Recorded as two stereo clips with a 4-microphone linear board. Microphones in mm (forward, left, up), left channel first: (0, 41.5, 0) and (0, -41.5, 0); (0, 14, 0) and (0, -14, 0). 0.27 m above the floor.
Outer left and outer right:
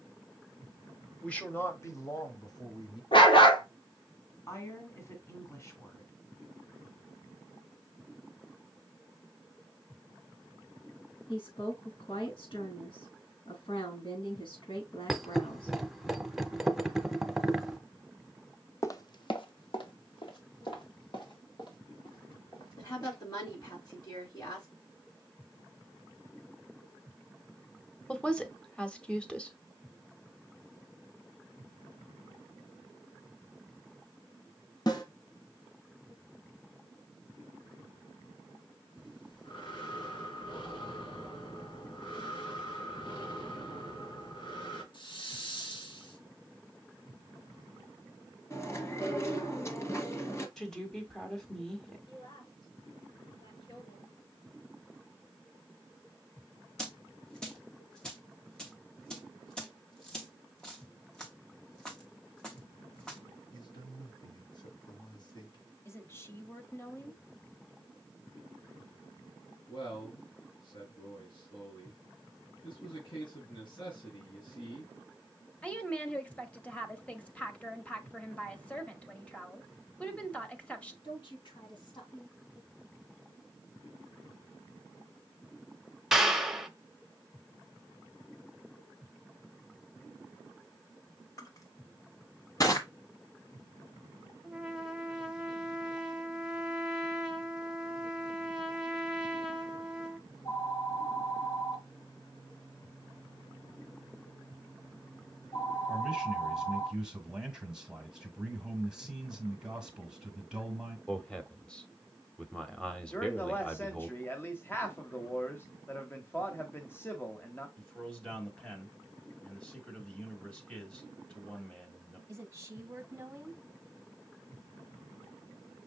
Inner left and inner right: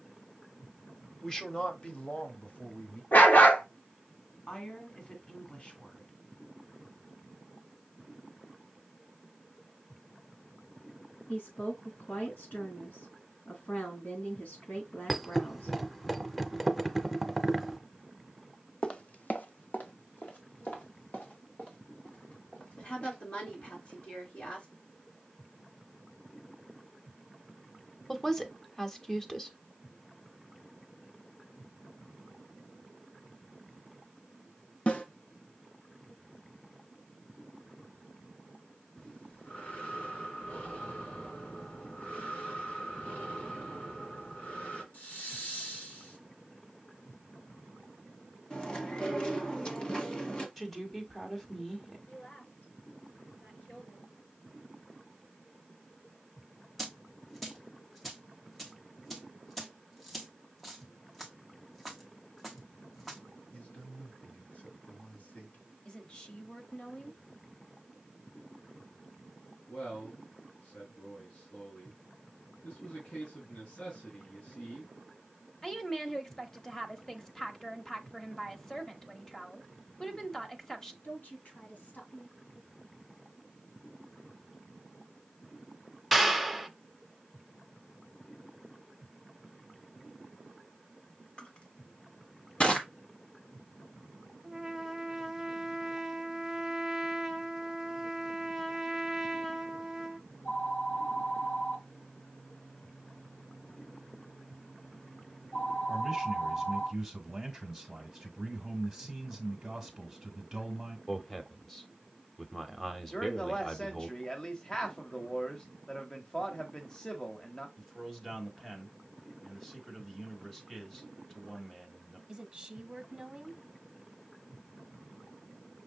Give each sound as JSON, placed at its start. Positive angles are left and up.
{"t": 1.2, "sound": "a man speaking", "side_deg": 15, "distance_m": 1.0}
{"t": 3.1, "sound": "a dog barking", "side_deg": 80, "distance_m": 1.2}
{"t": 4.5, "sound": "a woman speaking", "side_deg": 35, "distance_m": 1.5}
{"t": 11.3, "sound": "a woman speaking", "side_deg": 65, "distance_m": 4.0}
{"t": 15.1, "sound": "a thud", "side_deg": -5, "distance_m": 0.6}
{"t": 18.8, "sound": "footsteps", "side_deg": 35, "distance_m": 0.6}
{"t": 22.8, "sound": "a woman speaking", "side_deg": 50, "distance_m": 3.0}
{"t": 28.1, "sound": "a woman speaking", "side_deg": 15, "distance_m": 0.9}
{"t": 34.9, "sound": "a snare drum", "side_deg": 50, "distance_m": 1.2}
{"t": 39.0, "sound": "breathing", "side_deg": 60, "distance_m": 2.5}
{"t": 44.9, "sound": "a hiss", "side_deg": 65, "distance_m": 2.0}
{"t": 48.5, "sound": "chewing", "side_deg": 30, "distance_m": 1.3}
{"t": 50.6, "sound": "a woman speaking", "side_deg": 5, "distance_m": 1.7}
{"t": 52.1, "sound": "a woman speaking", "side_deg": 50, "distance_m": 5.5}
{"t": 56.8, "sound": "a dropped coin", "side_deg": 10, "distance_m": 1.1}
{"t": 63.5, "sound": "a man speaking", "side_deg": 55, "distance_m": 3.5}
{"t": 65.8, "sound": "a woman speaking", "side_deg": 30, "distance_m": 1.1}
{"t": 69.7, "sound": "a man speaking", "side_deg": 60, "distance_m": 3.5}
{"t": 75.6, "sound": "a woman speaking", "side_deg": 15, "distance_m": 1.0}
{"t": 81.0, "sound": "a woman speaking", "side_deg": 65, "distance_m": 3.0}
{"t": 86.1, "sound": "a clap", "side_deg": -5, "distance_m": 0.7}
{"t": 91.4, "sound": "crushing", "side_deg": 40, "distance_m": 1.2}
{"t": 94.4, "sound": "a trumpet", "side_deg": -5, "distance_m": 0.7}
{"t": 100.3, "sound": "a phone ringing", "side_deg": 55, "distance_m": 2.5}
{"t": 105.9, "sound": "a man speaking", "side_deg": -5, "distance_m": 1.9}
{"t": 111.1, "sound": "a man speaking", "side_deg": 10, "distance_m": 0.9}
{"t": 113.1, "sound": "a man speaking", "side_deg": 25, "distance_m": 1.0}
{"t": 117.8, "sound": "a man speaking", "side_deg": 15, "distance_m": 1.6}
{"t": 122.3, "sound": "a woman speaking", "side_deg": -30, "distance_m": 1.1}